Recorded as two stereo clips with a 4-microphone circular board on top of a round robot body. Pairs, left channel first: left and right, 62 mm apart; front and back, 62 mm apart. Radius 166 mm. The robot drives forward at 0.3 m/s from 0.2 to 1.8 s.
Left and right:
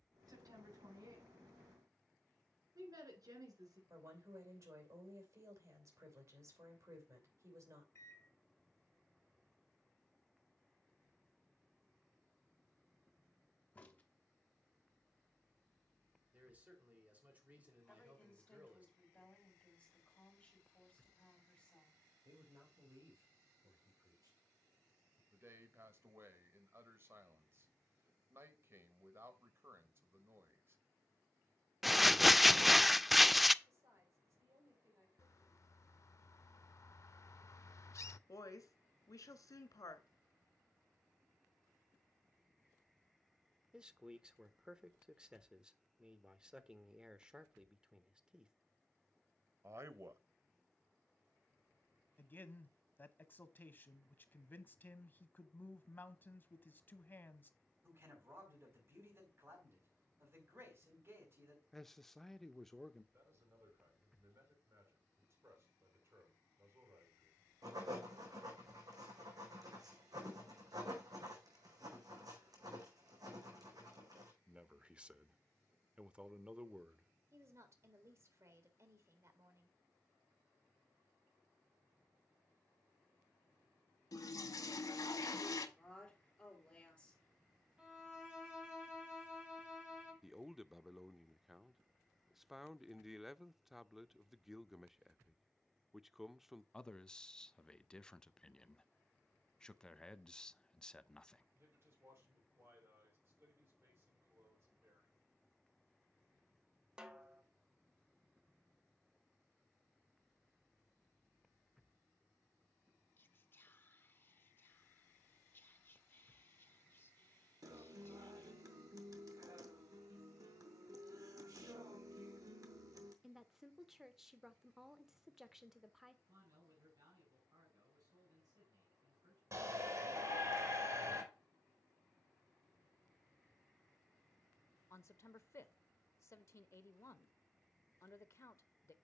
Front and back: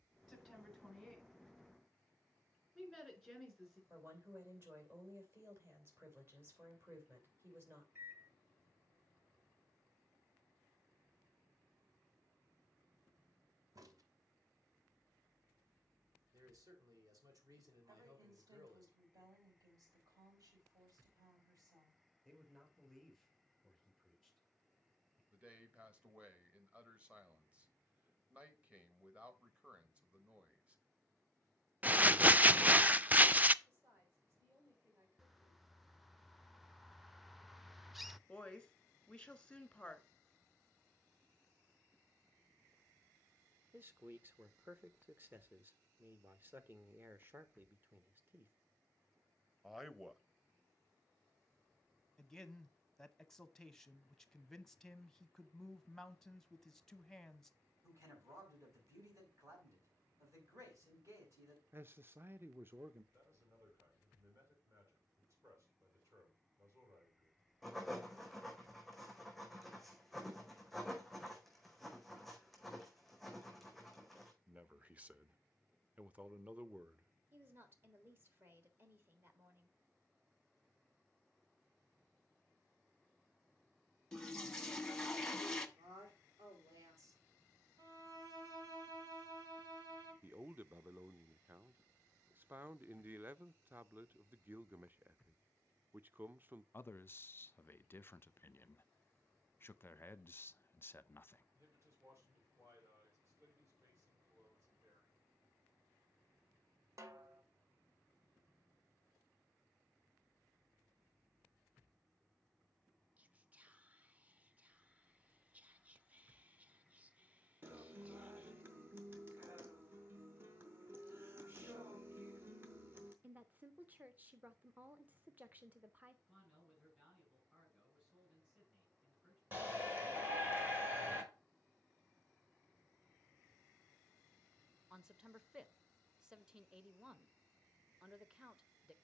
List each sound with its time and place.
0.3 s a woman speaking: 90° right, 3.5 m; by 3.8 s 100° right, 3.5 m
3.9 s a woman speaking: 125° right, 3 m
8.0 s a microwave: 125° left, 1.2 m
13.8 s a crack: 155° left, 1.0 m
16.3 s a man speaking: 155° right, 3 m
17.9 s a woman speaking: 155° left, 3.5 m
22.2 s a man speaking: 95° right, 4 m
25.3 s a man speaking: 115° right, 1.5 m
31.8 s crumpling: 175° right, 0.5 m
33.6 s a woman speaking: 125° right, 6 m
35.2 s a bird: 95° left, 0.6 m
38.3 s a woman speaking: 80° left, 1.6 m
43.7 s a man speaking: 155° right, 1.1 m
49.6 s a man speaking: 95° right, 0.8 m
52.2 s a man speaking: 75° left, 1.1 m
57.8 s a man speaking: 140° right, 4.5 m
61.7 s a man speaking: 170° left, 0.6 m
63.1 s a man speaking: 135° right, 5 m
67.6 s writing: 90° right, 4.5 m
74.5 s a man speaking: 140° right, 0.8 m
77.3 s a woman speaking: 125° right, 1.9 m
84.1 s a toilet flushing: 80° left, 1.2 m
85.8 s a woman speaking: 160° left, 3.5 m
87.8 s a violin: 170° right, 1.8 m
90.2 s a man speaking: 170° right, 0.5 m
96.7 s a man speaking: 20° left, 0.6 m
101.5 s a man speaking: 135° right, 4.5 m
107.0 s a snare drum: 165° right, 1.4 m
113.2 s whispering: 125° left, 0.8 m
117.6 s a guitar: 120° right, 0.5 m
123.2 s a woman speaking: 165° right, 0.8 m
126.3 s a man speaking: 105° right, 4.5 m
129.5 s a shout: 125° right, 2.5 m
134.9 s a man speaking: 105° left, 0.9 m